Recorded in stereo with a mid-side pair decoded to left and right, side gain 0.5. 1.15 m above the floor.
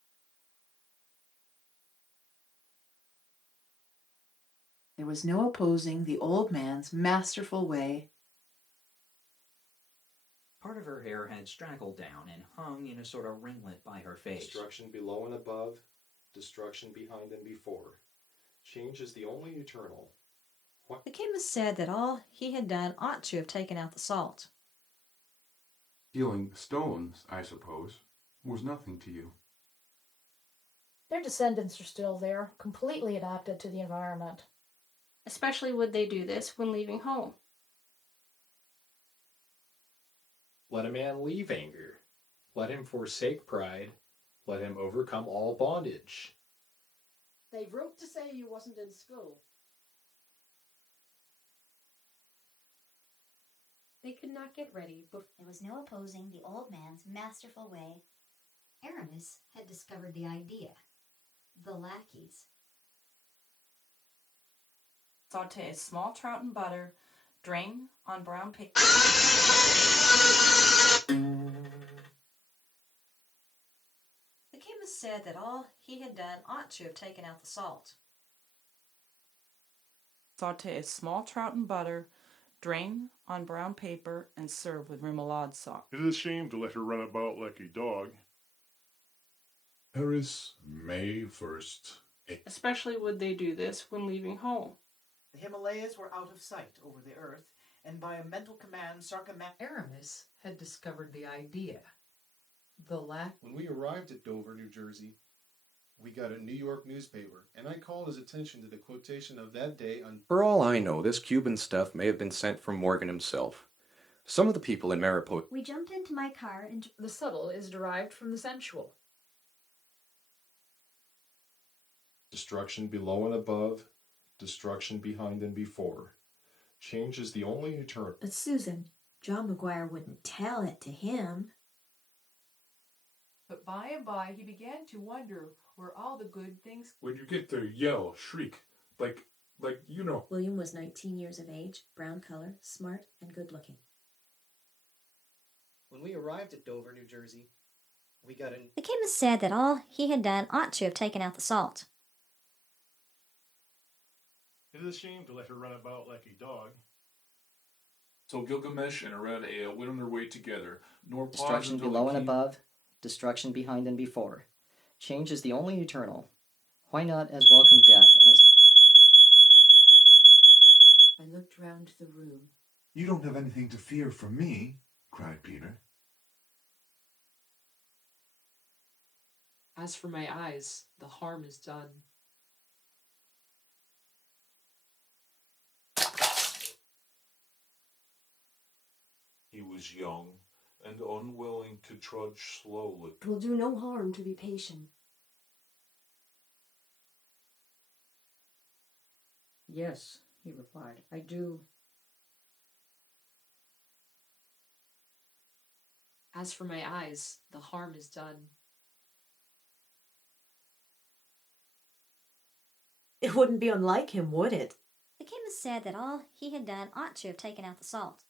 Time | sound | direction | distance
5.0 | a woman speaking | 40° left | 1.4 m
10.6 | a man speaking | 50° left | 1.3 m
14.4 | a man speaking | 60° left | 2.5 m
21.1 | a woman speaking | 65° left | 0.7 m
26.1 | a man speaking | 30° left | 3 m
31.1 | a woman speaking | 40° left | 3 m
35.3 | a woman speaking | 50° left | 1.3 m
40.7 | a man speaking | 65° left | 1.2 m
47.5 | a woman speaking | 55° left | 1.6 m
54.0 | a woman speaking | 60° left | 1.7 m
55.4 | a woman speaking | 55° left | 3.5 m
58.8 | a woman speaking | 30° left | 3.5 m
65.3 | a woman speaking | 45° left | 2.5 m
68.8 | a scream | 50° left | 1.6 m
71.1 | a guitar | 25° left | 1.4 m
74.5 | a woman speaking | 25° left | 2.5 m
80.4 | a woman speaking | 60° right | 0.5 m
85.9 | a man speaking | 5° right | 0.8 m
89.9 | a man speaking | 20° left | 2.5 m
92.5 | a woman speaking | 35° left | 1.7 m
95.3 | a man speaking | 55° left | 2.5 m
99.6 | a woman speaking | 45° left | 3 m
103.4 | a man speaking | 70° right | 1.0 m
110.3 | a man speaking | 20° right | 0.6 m
115.5 | a woman speaking | 10° left | 1.6 m
117.0 | a woman speaking | 35° left | 2 m
122.3 | a man speaking | 45° left | 2.5 m
128.2 | a woman speaking | 20° left | 2.5 m
133.5 | a woman speaking | 20° left | 2 m
137.0 | a man speaking | 55° left | 1.4 m
140.3 | a woman speaking | 20° left | 2 m
145.9 | a man speaking | 20° left | 1.6 m
148.8 | a woman speaking | 15° right | 0.6 m
154.7 | a man speaking | 65° left | 1.7 m
158.3 | a man speaking | 60° left | 3 m
161.3 | a man speaking | 10° left | 0.9 m
167.4 | an alarm | 5° right | 1.1 m
171.2 | a woman speaking | 50° left | 1.7 m
172.9 | a man speaking | 65° left | 1.7 m
179.8 | a woman speaking | 35° left | 1.7 m
186.0 | a splash | straight ahead | 0.6 m
189.5 | a man speaking | 40° left | 2.5 m
193.2 | a woman speaking | 65° left | 1.1 m
199.7 | a woman speaking | 35° left | 1.1 m
206.3 | a woman speaking | 40° left | 1.4 m
213.2 | a woman speaking | 10° right | 0.9 m
215.2 | a woman speaking | 10° right | 0.8 m